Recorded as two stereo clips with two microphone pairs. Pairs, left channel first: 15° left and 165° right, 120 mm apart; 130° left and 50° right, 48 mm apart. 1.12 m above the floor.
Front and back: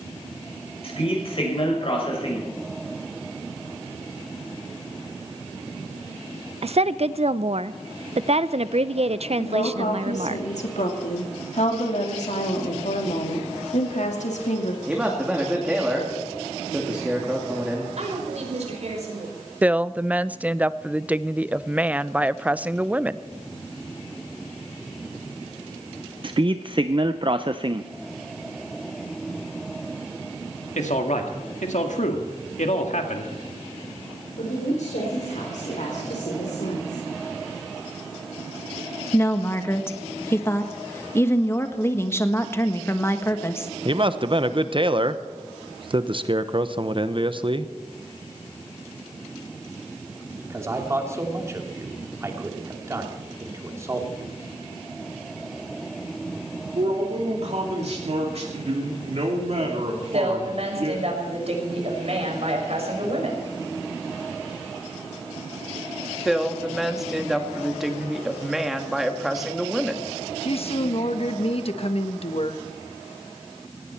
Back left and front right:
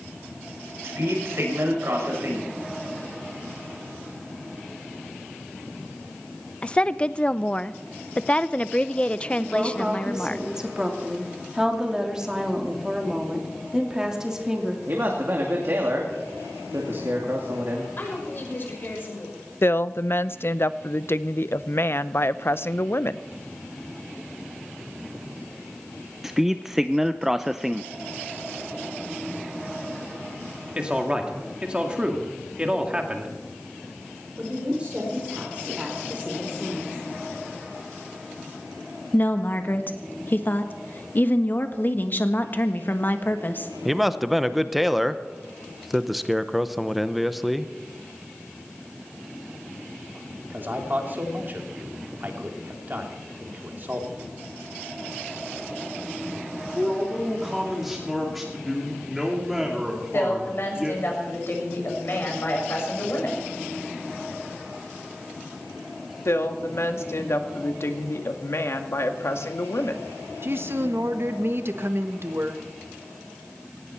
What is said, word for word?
Speech signal processing. I said a good deal more, but that is an abbreviated translation of my remark. Abruptly, held the letter silently for a moment, then passed his finger. He must have been a good tailor, said the Scarecrow from within. I don't believe Mister Harrison. Still, the men stand up for the dignity of man by oppressing the women. Speech signal processing. It's all right. It's all true. It all happened. But we didn't show his house to ask to see the scenes. No, Margaret, he thought. Even your pleading shall not turn me from my purpose. He must have been a good tailor, said the Scarecrow somewhat enviously. Because I thought so much of you, I couldn't have done anything to insult you. For although common snarks do no manner of harm, still, the men stand up for the dignity of man by oppressing the women. Still, the men stand up for the dignity of man by oppressing the women. He soon ordered me to come in to work.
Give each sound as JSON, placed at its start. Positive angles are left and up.
{"t": 0.8, "sound": "a man speaking", "azimuth_deg": -25, "distance_m": 6.5}
{"t": 6.6, "sound": "a woman speaking", "azimuth_deg": -165, "distance_m": 0.5}
{"t": 9.4, "sound": "a woman speaking", "azimuth_deg": 25, "distance_m": 3.0}
{"t": 14.9, "sound": "a man speaking", "azimuth_deg": -85, "distance_m": 2.5}
{"t": 18.0, "sound": "a woman speaking", "azimuth_deg": 170, "distance_m": 6.0}
{"t": 19.6, "sound": "a woman speaking", "azimuth_deg": 115, "distance_m": 0.6}
{"t": 26.2, "sound": "a man speaking", "azimuth_deg": -130, "distance_m": 0.5}
{"t": 30.8, "sound": "a man speaking", "azimuth_deg": 15, "distance_m": 2.0}
{"t": 34.4, "sound": "a woman speaking", "azimuth_deg": 10, "distance_m": 3.5}
{"t": 39.1, "sound": "a woman speaking", "azimuth_deg": 80, "distance_m": 1.5}
{"t": 43.9, "sound": "a man speaking", "azimuth_deg": -135, "distance_m": 0.9}
{"t": 50.4, "sound": "a man speaking", "azimuth_deg": -100, "distance_m": 2.5}
{"t": 56.8, "sound": "a man speaking", "azimuth_deg": -140, "distance_m": 2.5}
{"t": 60.1, "sound": "a woman speaking", "azimuth_deg": 165, "distance_m": 5.5}
{"t": 66.2, "sound": "a woman speaking", "azimuth_deg": 105, "distance_m": 1.8}
{"t": 70.4, "sound": "a woman speaking", "azimuth_deg": -20, "distance_m": 1.3}